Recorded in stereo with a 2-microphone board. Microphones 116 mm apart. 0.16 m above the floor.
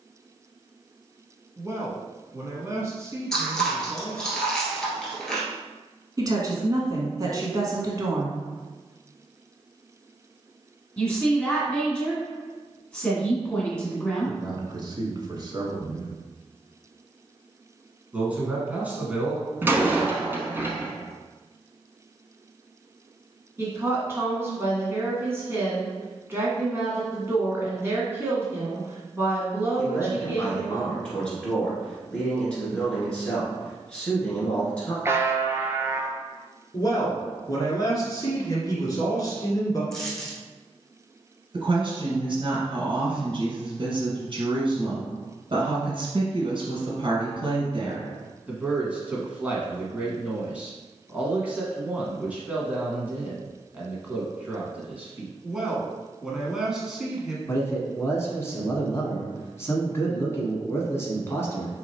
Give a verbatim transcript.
Well, when I last seen him, he was all. She touches nothing that she doesn't adorn. You see that, Major? Said he, pointing to the ground. Did not proceed for several minutes. Those who have passed the bill. He caught Thomas by the hair of his head, dragged him out at the door, and there killed him by a blow he which led he him gave by the arm towards a door leading into the building itself, soothing him all the time. Well, when I last seen him, he was all skin and bone. The question is not how often Jesus visited Jerusalem, but how conspicuous was the part he played there. The birds took flight with a great noise, all except one which fell down unto him, and the cloak dropped at his feet. Well, when I last seen him... What if it was for some other lover, some good-looking, worthless impostor?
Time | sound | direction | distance
1.6 | a man speaking | 25° right (ahead or behind) | 1.1 m
3.3 | chewing | 5° left (ahead or behind) | 1.4 m
6.2 | a woman speaking | 35° right (ahead or behind) | 1.2 m
11.0 | a woman speaking | 10° left (ahead or behind) | 1.7 m
14.3 | a man speaking | 40° right (ahead or behind) | 1.3 m
18.1 | a man speaking | 15° right (ahead or behind) | 1.2 m
19.6 | a door slam | 20° right (ahead or behind) | 0.8 m
23.6 | a woman speaking | 20° right (ahead or behind) | 1.5 m
29.8 | a man speaking | 10° left (ahead or behind) | 1.9 m
35.0 | a buzzer | 25° right (ahead or behind) | 0.6 m
36.7 | a man speaking | 35° left (ahead or behind) | 1.6 m
39.9 | a dropped coin | 5° left (ahead or behind) | 1.0 m
41.5 | a woman speaking | 50° right (ahead or behind) | 1.9 m
48.5 | a man speaking | 15° right (ahead or behind) | 1.3 m
55.4 | a man speaking | 5° right (ahead or behind) | 1.1 m
57.5 | a man speaking | 25° left (ahead or behind) | 1.1 m